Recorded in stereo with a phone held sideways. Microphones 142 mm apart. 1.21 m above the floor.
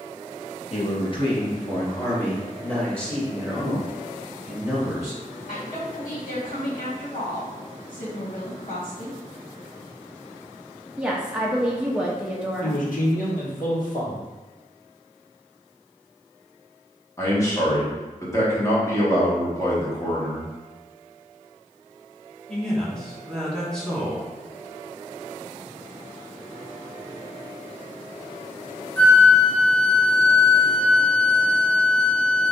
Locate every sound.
0.7 s a man speaking: 45° left (ahead or behind), 1.1 m; by 5.4 s 5° right (ahead or behind), 3 m
5.5 s a woman speaking: 65° left (ahead or behind), 1.9 m
11.0 s a woman speaking: 5° right (ahead or behind), 0.5 m
12.6 s a man speaking: 70° left (ahead or behind), 1.5 m
17.2 s a man speaking: 20° left (ahead or behind), 1.3 m
22.5 s a man speaking: 5° left (ahead or behind), 1.4 m
29.0 s a flute: 10° left (ahead or behind), 0.6 m